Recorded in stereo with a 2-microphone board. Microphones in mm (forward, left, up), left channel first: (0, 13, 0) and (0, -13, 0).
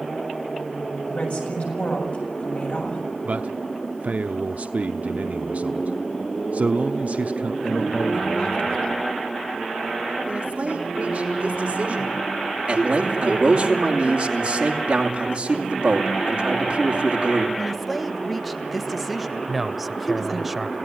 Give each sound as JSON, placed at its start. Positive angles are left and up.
{"t": 1.1, "sound": "a woman speaking", "side_deg": 65, "distance_m": 7.5}
{"t": 3.2, "sound": "a man speaking", "side_deg": -65, "distance_m": 0.6}
{"t": 7.6, "sound": "a man speaking", "side_deg": 40, "distance_m": 2.0}
{"t": 10.3, "sound": "a woman speaking", "side_deg": -50, "distance_m": 4.0}
{"t": 12.7, "sound": "a man speaking", "side_deg": -45, "distance_m": 2.5}
{"t": 17.6, "sound": "a woman speaking", "side_deg": 0, "distance_m": 1.2}
{"t": 19.5, "sound": "a man speaking", "side_deg": 0, "distance_m": 0.7}